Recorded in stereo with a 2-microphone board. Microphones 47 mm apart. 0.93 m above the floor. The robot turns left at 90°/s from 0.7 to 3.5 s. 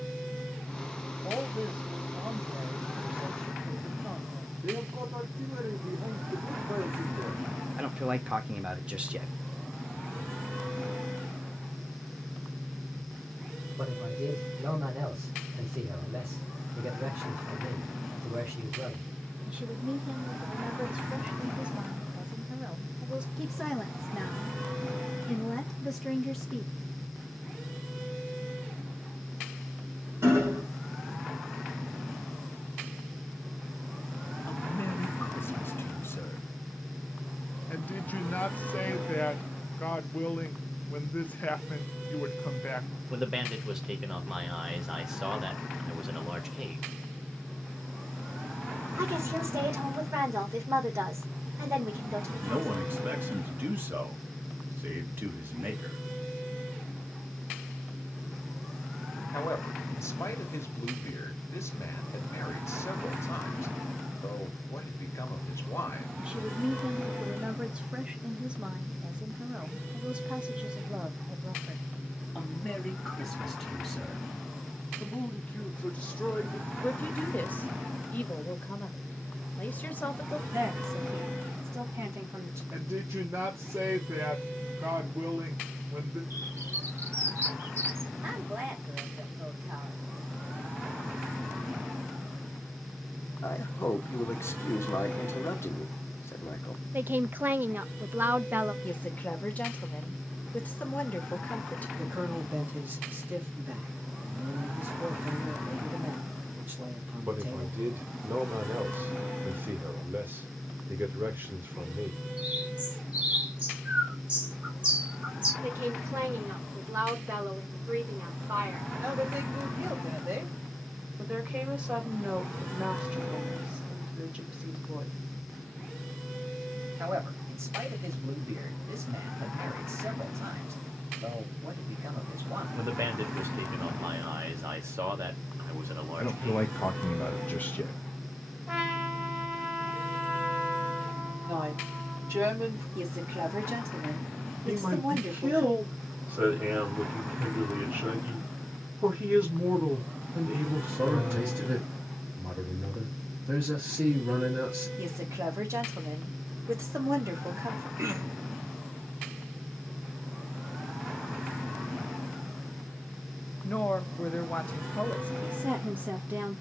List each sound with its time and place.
1.2 s a woman speaking: 35° left, 1.7 m; by 4.5 s 170° right, 1.7 m
4.6 s a man speaking: 65° right (ahead or behind), 1.9 m
7.8 s a man speaking: 25° right (ahead or behind), 1.1 m
13.8 s a man speaking: 45° right (ahead or behind), 2.5 m
19.5 s a woman speaking: 25° right (ahead or behind), 1.4 m
23.4 s a woman speaking: centre (ahead or behind), 0.8 m
30.2 s hammering: 65° right (ahead or behind), 3 m
34.5 s a man speaking: 55° left (ahead or behind), 0.7 m
37.7 s a woman speaking: 30° left (ahead or behind), 0.7 m
43.1 s a man speaking: 10° right (ahead or behind), 1.4 m
49.0 s a woman speaking: 65° right (ahead or behind), 3 m
52.4 s a man speaking: 45° right (ahead or behind), 1.7 m
59.3 s a man speaking: 75° left (ahead or behind), 1.6 m
66.2 s a woman speaking: 25° right (ahead or behind), 1.0 m
72.3 s a man speaking: 5° left (ahead or behind), 1.7 m
75.0 s a man speaking: 20° left (ahead or behind), 1.4 m
76.8 s a woman speaking: 35° left (ahead or behind), 1.2 m
80.5 s a woman speaking: 70° right (ahead or behind), 3 m
82.7 s a woman speaking: 60° right (ahead or behind), 2 m
86.3 s a bird: 60° right (ahead or behind), 3 m
88.2 s a woman speaking: 40° right (ahead or behind), 2.5 m
93.4 s a man speaking: 60° left (ahead or behind), 1.3 m
96.9 s a woman speaking: 45° right (ahead or behind), 0.5 m
98.8 s a woman speaking: 30° left (ahead or behind), 1.5 m
102.0 s a man speaking: 40° right (ahead or behind), 2 m
107.3 s a man speaking: 50° right (ahead or behind), 1.3 m
112.4 s a bird: 25° right (ahead or behind), 3 m
115.6 s a woman speaking: 65° right (ahead or behind), 3.5 m
119.0 s a woman speaking: 50° right (ahead or behind), 2.5 m
121.2 s a woman speaking: 30° right (ahead or behind), 2.5 m
127.0 s a man speaking: 80° right, 1.6 m
132.8 s a man speaking: 75° right (ahead or behind), 1.5 m
136.2 s a man speaking: 30° left (ahead or behind), 0.9 m
138.7 s a trumpet: 20° right (ahead or behind), 1.9 m
141.5 s a woman speaking: 65° right (ahead or behind), 3.5 m
142.9 s a woman speaking: 65° right (ahead or behind), 3.5 m
144.7 s a man speaking: 50° right (ahead or behind), 3.5 m
150.9 s a man speaking: 50° right (ahead or behind), 2 m
155.0 s a woman speaking: 80° right, 1.7 m
158.0 s throat clearing: 85° right, 1.4 m
163.6 s a woman speaking: 25° left (ahead or behind), 1.0 m
165.4 s a woman speaking: 40° right (ahead or behind), 1.1 m